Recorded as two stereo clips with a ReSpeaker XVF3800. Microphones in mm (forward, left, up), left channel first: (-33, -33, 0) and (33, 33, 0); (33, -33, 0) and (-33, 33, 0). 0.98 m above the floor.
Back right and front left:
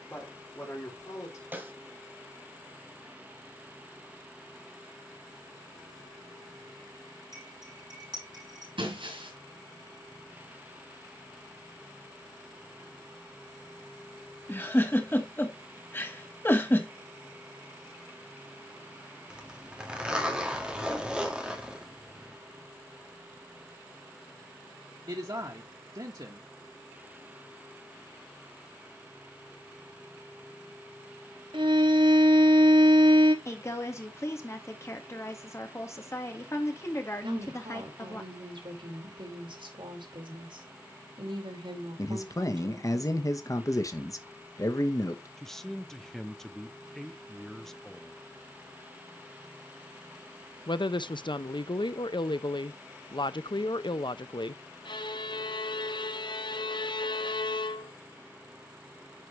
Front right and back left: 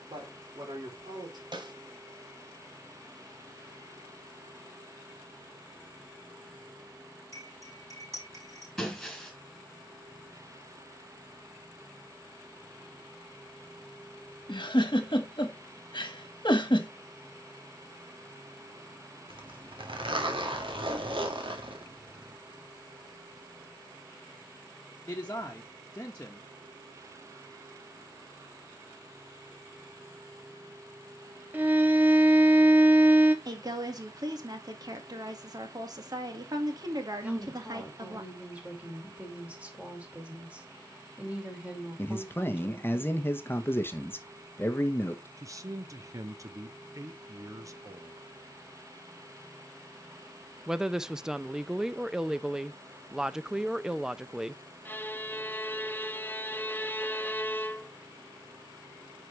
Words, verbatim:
But what are your politics? It is I, Denton. A go as you please method characterizes our whole society, from the kindergarten to the height of life. In his playing, as in his compositions, every note seemed to him to be eight years old. Whether this was done legally or illegally, logically or illogically,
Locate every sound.
0.1 s a woman speaking: 160° left, 3 m; by 1.4 s 175° left, 3.5 m
1.5 s a snare drum: 110° left, 1.6 m
7.3 s cutlery clinking: 80° left, 5.5 m
8.8 s breaking glass: 45° left, 3.5 m
14.5 s a giggle: 70° right, 1.4 m
19.3 s a zipper: 125° left, 1.8 m
25.1 s a man speaking: 20° left, 1.2 m
31.5 s a violin: 65° left, 0.8 m
33.5 s a woman speaking: 175° left, 1.7 m
37.2 s a woman speaking: 60° left, 2.5 m
42.0 s a man speaking: 100° right, 0.9 m
45.4 s a man speaking: 145° left, 0.9 m
50.7 s a woman speaking: 140° right, 0.5 m
54.9 s a violin: 110° right, 0.5 m